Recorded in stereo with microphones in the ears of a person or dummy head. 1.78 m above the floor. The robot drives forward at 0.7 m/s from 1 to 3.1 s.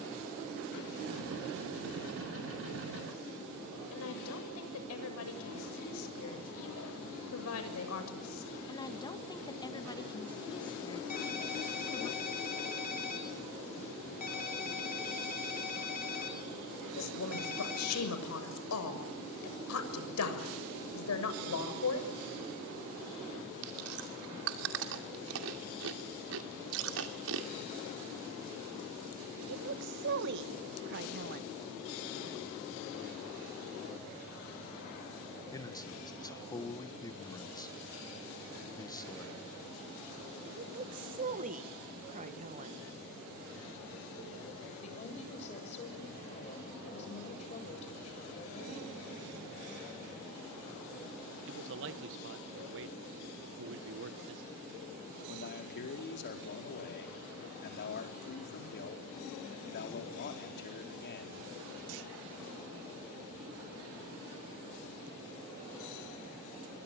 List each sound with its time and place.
3.9 s a woman speaking: 80° left, 7 m
8.7 s a woman speaking: 20° left (ahead or behind), 2.0 m
11.1 s a ringtone: 40° left (ahead or behind), 4.5 m
16.9 s a woman speaking: 85° left, 6.5 m
23.6 s chewing: 60° right (ahead or behind), 2.5 m
29.4 s a woman speaking: 60° right (ahead or behind), 1.5 m
35.5 s a man speaking: 15° left (ahead or behind), 1.2 m
40.4 s a woman speaking: 40° right (ahead or behind), 2.0 m
44.8 s a woman speaking: 35° left (ahead or behind), 7.5 m
51.5 s a man speaking: 60° right (ahead or behind), 1.3 m
55.3 s a man speaking: 50° left (ahead or behind), 4.5 m
61.9 s a clunk: 75° right (ahead or behind), 0.8 m